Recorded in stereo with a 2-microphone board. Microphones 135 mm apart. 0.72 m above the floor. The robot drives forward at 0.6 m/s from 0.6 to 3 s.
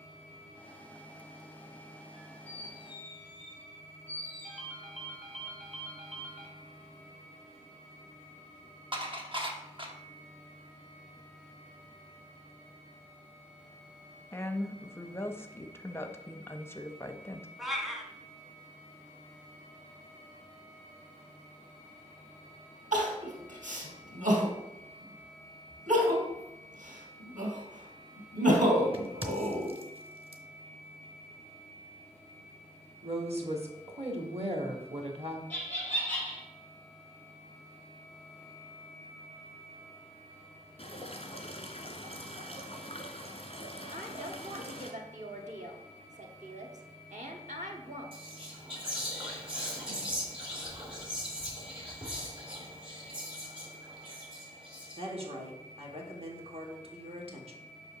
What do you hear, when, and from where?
2.1 s a squeak: 60° right (ahead or behind), 3 m; by 4.9 s 70° right (ahead or behind), 3 m
4.4 s a ringtone: 5° left (ahead or behind), 2.5 m
8.9 s dishes clattering: 40° right (ahead or behind), 0.9 m
14.3 s a woman speaking: 20° left (ahead or behind), 0.6 m
17.6 s a cat meowing: centre (ahead or behind), 1.1 m
22.9 s crying: 70° right (ahead or behind), 3 m
28.9 s a crack: 45° right (ahead or behind), 0.8 m
33.0 s a woman speaking: 50° right (ahead or behind), 1.2 m
35.5 s laughter: 10° left (ahead or behind), 3.5 m
40.8 s dripping: 45° left (ahead or behind), 1.3 m
43.9 s a woman speaking: 65° right (ahead or behind), 1.2 m
48.1 s whispering: 40° right (ahead or behind), 2.5 m
55.0 s a woman speaking: 45° right (ahead or behind), 1.5 m